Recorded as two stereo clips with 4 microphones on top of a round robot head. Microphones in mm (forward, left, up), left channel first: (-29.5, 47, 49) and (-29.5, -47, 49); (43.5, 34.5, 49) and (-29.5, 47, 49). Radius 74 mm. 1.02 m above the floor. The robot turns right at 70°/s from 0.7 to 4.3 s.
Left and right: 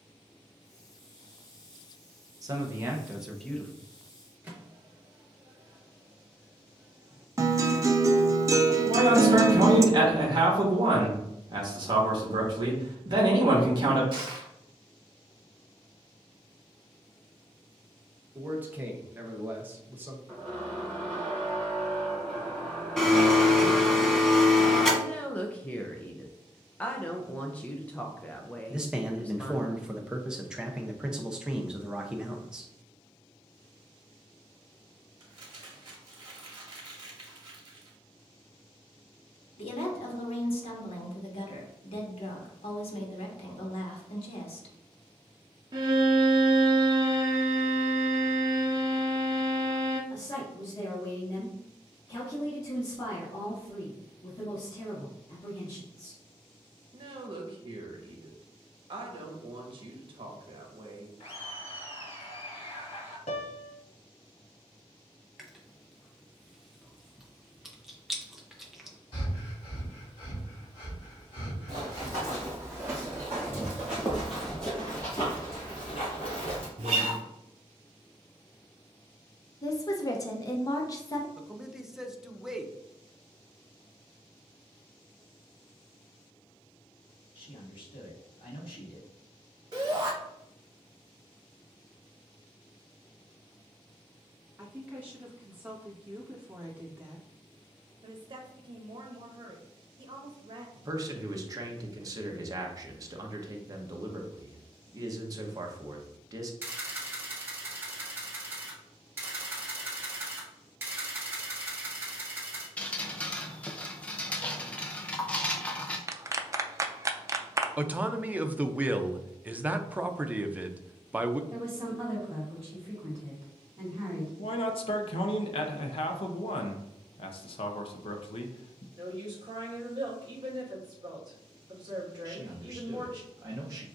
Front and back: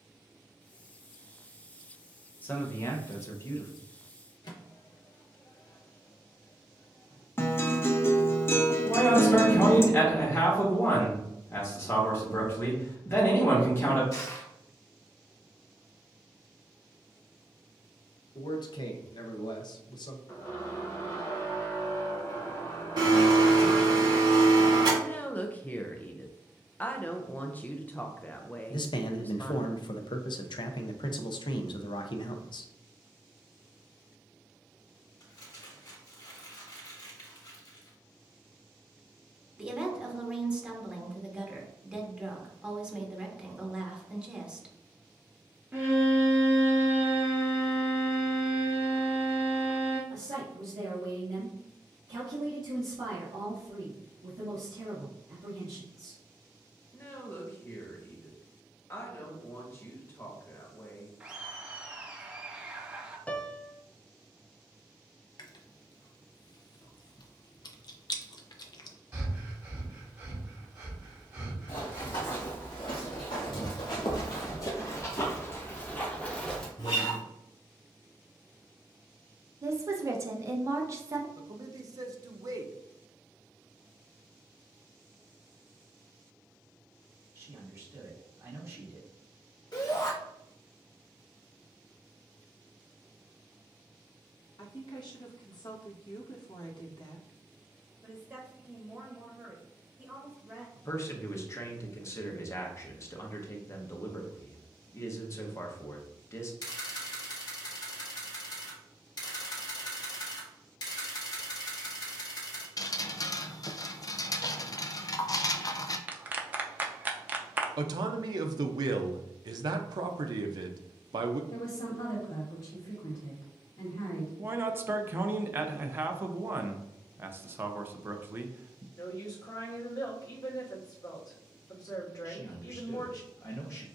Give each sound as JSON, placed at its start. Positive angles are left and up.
{"t": 2.4, "sound": "a man speaking", "azimuth_deg": -65, "distance_m": 0.8}
{"t": 4.4, "sound": "a microwave", "azimuth_deg": -15, "distance_m": 1.0}
{"t": 7.4, "sound": "a guitar", "azimuth_deg": -50, "distance_m": 0.6}
{"t": 8.8, "sound": "a man speaking", "azimuth_deg": -65, "distance_m": 1.2}
{"t": 14.1, "sound": "crushing", "azimuth_deg": -55, "distance_m": 1.9}
{"t": 18.4, "sound": "a man speaking", "azimuth_deg": -20, "distance_m": 0.8}
{"t": 20.3, "sound": "a squeak", "azimuth_deg": 10, "distance_m": 1.2}
{"t": 23.0, "sound": "a blender", "azimuth_deg": 175, "distance_m": 1.5}
{"t": 25.0, "sound": "a woman speaking", "azimuth_deg": 30, "distance_m": 0.5}
{"t": 28.7, "sound": "a man speaking", "azimuth_deg": -5, "distance_m": 0.6}
{"t": 35.2, "sound": "crumpling", "azimuth_deg": -45, "distance_m": 2.5}
{"t": 39.6, "sound": "a woman speaking", "azimuth_deg": 95, "distance_m": 1.4}
{"t": 45.7, "sound": "a violin", "azimuth_deg": -115, "distance_m": 0.6}
{"t": 50.1, "sound": "a woman speaking", "azimuth_deg": 140, "distance_m": 1.5}
{"t": 56.9, "sound": "a woman speaking", "azimuth_deg": -65, "distance_m": 1.3}
{"t": 61.2, "sound": "laughter", "azimuth_deg": 100, "distance_m": 2.0}
{"t": 63.3, "sound": "a piano", "azimuth_deg": 60, "distance_m": 0.5}
{"t": 65.4, "sound": "chewing", "azimuth_deg": -5, "distance_m": 0.7}
{"t": 69.1, "sound": "breathing", "azimuth_deg": 120, "distance_m": 2.0}
{"t": 71.7, "sound": "running footsteps", "azimuth_deg": -30, "distance_m": 2.5}
{"t": 76.8, "sound": "a guitar", "azimuth_deg": -55, "distance_m": 1.1}
{"t": 79.6, "sound": "a woman speaking", "azimuth_deg": 135, "distance_m": 0.6}
{"t": 81.4, "sound": "a man speaking", "azimuth_deg": -175, "distance_m": 0.7}
{"t": 87.3, "sound": "a man speaking", "azimuth_deg": 115, "distance_m": 2.0}
{"t": 89.7, "sound": "a shout", "azimuth_deg": -40, "distance_m": 1.6}
{"t": 94.6, "sound": "a woman speaking", "azimuth_deg": -20, "distance_m": 1.3}
{"t": 98.0, "sound": "a woman speaking", "azimuth_deg": -115, "distance_m": 0.8}
{"t": 100.8, "sound": "a man speaking", "azimuth_deg": -50, "distance_m": 0.8}
{"t": 106.6, "sound": "a camera shutter", "azimuth_deg": -25, "distance_m": 1.8}
{"t": 112.8, "sound": "dripping", "azimuth_deg": 15, "distance_m": 0.5}
{"t": 116.1, "sound": "a clap", "azimuth_deg": -130, "distance_m": 0.5}
{"t": 117.8, "sound": "a man speaking", "azimuth_deg": -165, "distance_m": 0.5}
{"t": 121.5, "sound": "a woman speaking", "azimuth_deg": -30, "distance_m": 2.0}
{"t": 124.4, "sound": "a man speaking", "azimuth_deg": 110, "distance_m": 0.7}
{"t": 129.0, "sound": "a woman speaking", "azimuth_deg": -45, "distance_m": 1.5}
{"t": 132.2, "sound": "a man speaking", "azimuth_deg": -45, "distance_m": 0.8}